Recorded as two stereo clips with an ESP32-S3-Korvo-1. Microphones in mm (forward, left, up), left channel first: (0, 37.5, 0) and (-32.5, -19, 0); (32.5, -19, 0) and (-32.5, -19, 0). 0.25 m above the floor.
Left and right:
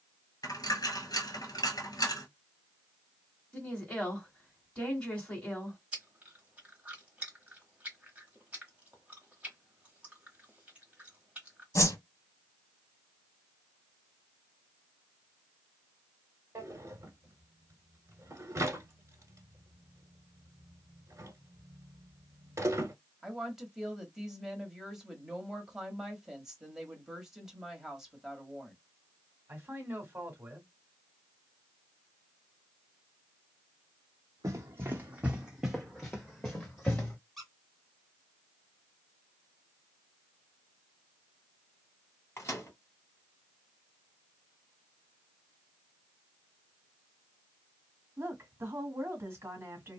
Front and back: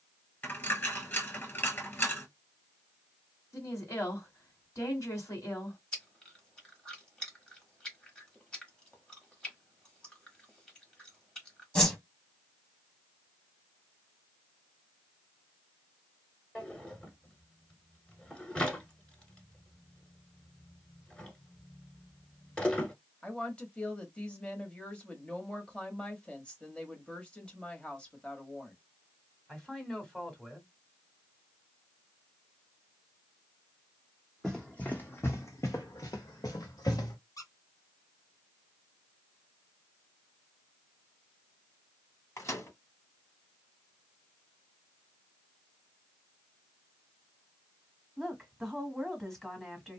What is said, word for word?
Sydney is ill. Dangerously ill. I want to feel that these men of yours would no more climb my fence than they would burst into my house without a warrant. I find no fault with. Look, the whole world has gone after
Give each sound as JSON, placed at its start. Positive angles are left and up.
{"t": 0.4, "sound": "a dropped coin", "azimuth_deg": 60, "distance_m": 0.9}
{"t": 3.5, "sound": "a woman speaking", "azimuth_deg": -5, "distance_m": 1.7}
{"t": 5.9, "sound": "chewing", "azimuth_deg": -70, "distance_m": 1.1}
{"t": 11.8, "sound": "a whoosh", "azimuth_deg": 75, "distance_m": 0.9}
{"t": 16.6, "sound": "a drawer", "azimuth_deg": -75, "distance_m": 1.1}
{"t": 23.2, "sound": "a woman speaking", "azimuth_deg": -45, "distance_m": 0.9}
{"t": 29.5, "sound": "a man speaking", "azimuth_deg": -80, "distance_m": 1.2}
{"t": 34.4, "sound": "running footsteps", "azimuth_deg": -80, "distance_m": 0.8}
{"t": 37.4, "sound": "a squeak", "azimuth_deg": -25, "distance_m": 0.9}
{"t": 42.4, "sound": "a microwave", "azimuth_deg": 25, "distance_m": 1.5}
{"t": 48.2, "sound": "a woman speaking", "azimuth_deg": -85, "distance_m": 1.5}